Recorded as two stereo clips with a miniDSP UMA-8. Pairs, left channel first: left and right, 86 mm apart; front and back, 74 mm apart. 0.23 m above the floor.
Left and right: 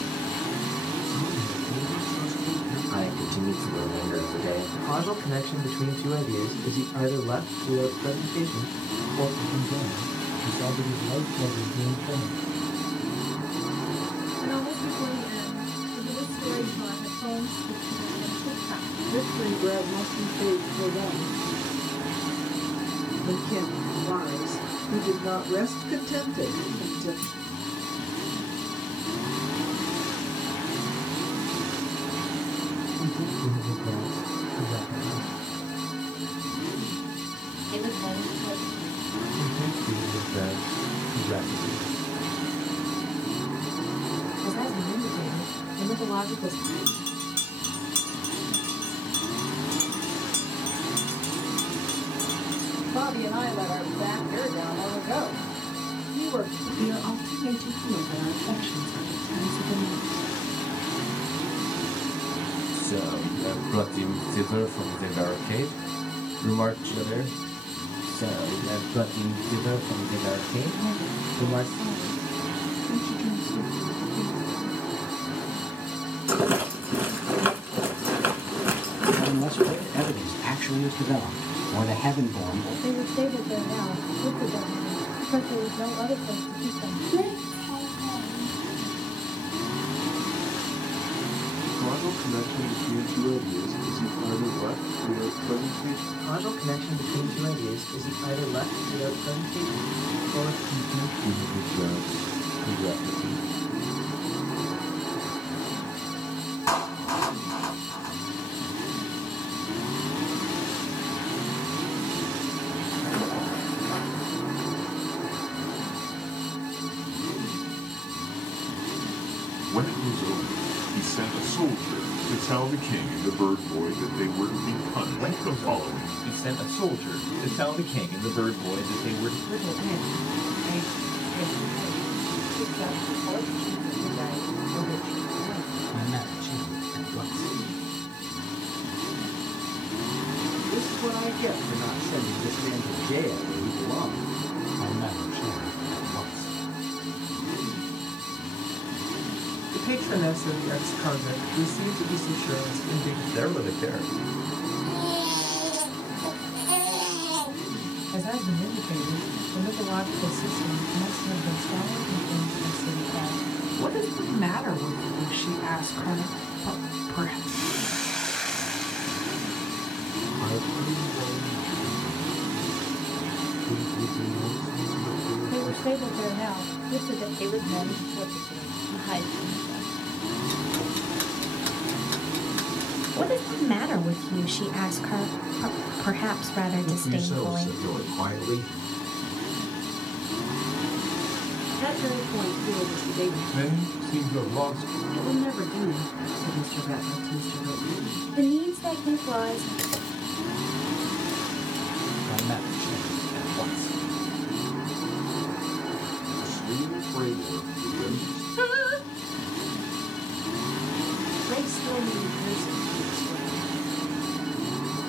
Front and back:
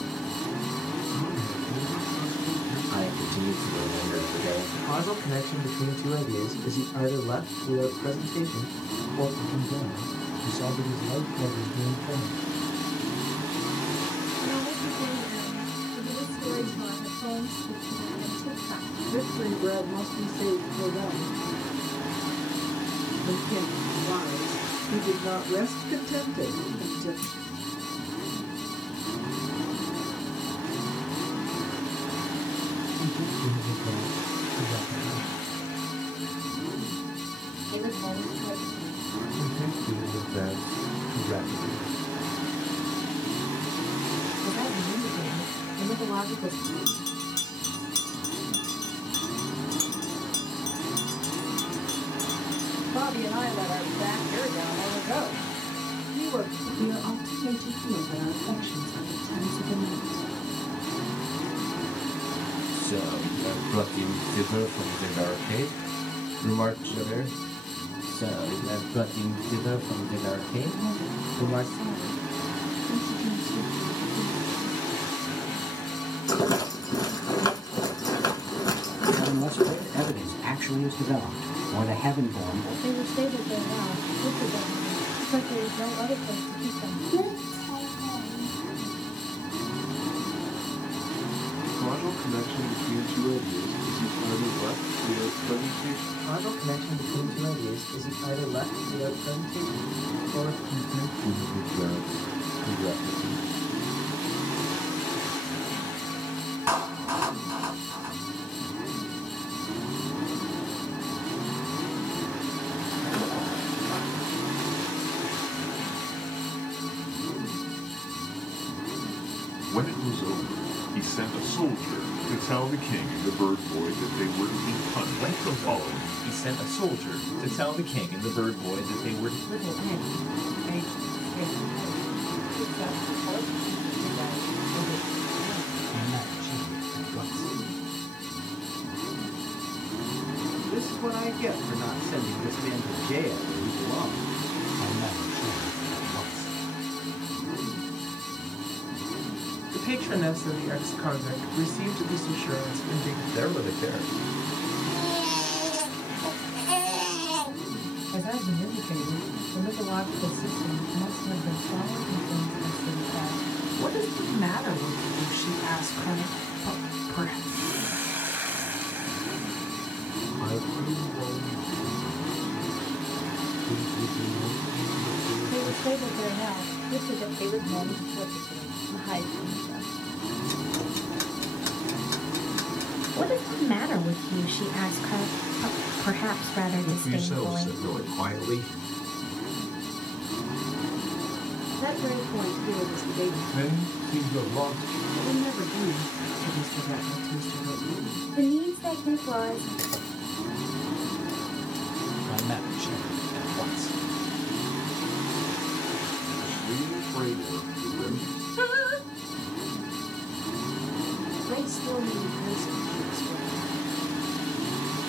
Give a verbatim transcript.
I continued to the remainder of the day. The causal connection between two ideas is either left without presentation or condemned. Decided his life never being finished. And almost before the end, the little story time at home speaks to them and TikTok. Victory bread must be saved for them. And Kent wise, he did not rest contented until mythological speed. Bobby and I let our back hair down long ago. We were we are often made to feel that our affections are the times of the night. So, you have brought him thither from the barricade? Remarked Javert. So, you have brought him thither from the barricade? Remarked Unless great evidence actually is developed, or the heaven-born... They were stable there now, with the government, but there is no other place to keep them. Causal connection between two ideas is either left without presentation. Causal connection between two ideas is either left without presentation, or conjunction without correctly. When it was over, he sent a soldier to tell the king and the bird boy that they were to be punished. When it was over, he sent a soldier to tell the king and the bird boy that they were to be punished. This is what I get for not sending this man to jail where he belongs. I'm not sure. The patroness of the ex-convict received this assurance in big there with a care. As has been indicated, the mythological system must have been strongly influenced by city past. What is the matter with you? She asked Colonel. Perhaps. They were stable there now. This is that they would manage purposely to hide from themselves. What is the matter with you? She asked her, perhaps rather disdainfully. Really quietly. That very point here was the baby. Men seem to have lost. It will never do, said Mister Ratner to Mister Ratner. The needs that give rise. I met change at once. Sweet framework to them. They still need music.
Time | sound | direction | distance
1.1 | a man speaking | 65° left | 2 m
2.9 | a man speaking | 135° right | 2.5 m
4.7 | a man speaking | 25° left | 1.4 m
9.4 | a man speaking | 75° right | 1.0 m
14.4 | a woman speaking | 155° right | 3 m
19.1 | a woman speaking | 145° right | 1.7 m
23.2 | a woman speaking | 135° right | 3 m
27.2 | a clunk | 75° right | 1.4 m
33.0 | a man speaking | 135° right | 3.5 m
37.7 | a woman speaking | 175° left | 2.0 m
39.4 | a man speaking | 150° left | 1.1 m
44.4 | a woman speaking | 130° left | 1.6 m
46.6 | a bell | 30° right | 1.3 m
52.9 | a woman speaking | 120° right | 1.4 m
56.6 | a woman speaking | 175° left | 3 m
62.7 | a man speaking | 45° left | 1.3 m
68.1 | a man speaking | 55° right | 1.5 m
70.7 | a woman speaking | 165° left | 3 m
76.3 | a rattle | 30° right | 1.1 m
79.1 | a man speaking | 155° left | 1.6 m
82.8 | a woman speaking | 90° right | 1.0 m
87.1 | a child speaking | 25° right | 0.9 m
91.7 | a man speaking | 105° right | 1.4 m
96.1 | a man speaking | 175° right | 3 m
100.7 | a man speaking | 125° right | 2.5 m
106.7 | a clap | 135° left | 1.9 m
112.9 | a splash | 85° left | 1.6 m
119.7 | a man speaking | 55° right | 1.6 m
125.2 | a man speaking | 75° left | 1.3 m
129.5 | a woman speaking | 25° right | 1.0 m
135.9 | a man speaking | 165° left | 3 m
140.7 | a man speaking | 120° right | 1.8 m
144.8 | a man speaking | 35° left | 2.0 m
149.7 | a woman speaking | 105° left | 1.6 m
153.3 | a man speaking | 5° left | 1.2 m
154.8 | a baby crying | 75° right | 1.7 m
158.1 | a woman speaking | 10° right | 1.0 m
163.8 | a woman speaking | 30° left | 1.6 m
167.5 | a hiss | 165° left | 0.6 m
170.4 | a man speaking | 60° left | 2.0 m
175.5 | a woman speaking | 35° left | 1.5 m
177.4 | a woman speaking | 160° left | 1.1 m
180.4 | ticking | 145° right | 1.9 m
183.2 | a woman speaking | 10° left | 1.3 m
186.8 | a man speaking | 85° right | 1.7 m
191.8 | a woman speaking | 165° right | 2.5 m
193.5 | a man speaking | 15° left | 0.9 m
195.1 | a woman speaking | 30° right | 2.0 m
198.3 | a woman speaking | 10° right | 1.0 m
199.8 | a camera shutter | 5° right | 1.2 m
202.3 | a man speaking | 100° left | 1.1 m
206.4 | a man speaking | 55° right | 1.5 m
208.6 | singing | 25° left | 1.2 m
211.5 | a woman speaking | 170° left | 2.5 m